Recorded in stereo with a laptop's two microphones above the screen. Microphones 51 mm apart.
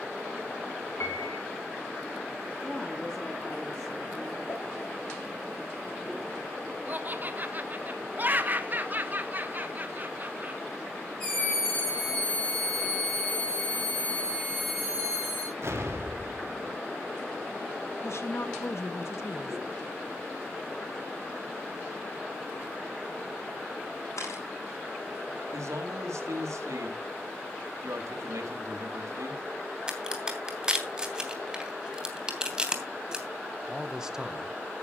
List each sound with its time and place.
1.0 s a piano: 60° left (ahead or behind), 4.5 m
2.6 s a woman speaking: 15° left (ahead or behind), 9 m
4.5 s a pop: 55° left (ahead or behind), 3.5 m
6.9 s laughter: 35° right (ahead or behind), 1.2 m
11.2 s a scream: 10° left (ahead or behind), 3 m
15.6 s an explosion: 60° right (ahead or behind), 2 m
18.0 s a woman speaking: 60° left (ahead or behind), 1.3 m
24.2 s a camera shutter: 80° left, 6 m
25.5 s a man speaking: 75° right (ahead or behind), 2.5 m
29.9 s a crack: 15° right (ahead or behind), 2.5 m
33.7 s a man speaking: 15° right (ahead or behind), 0.8 m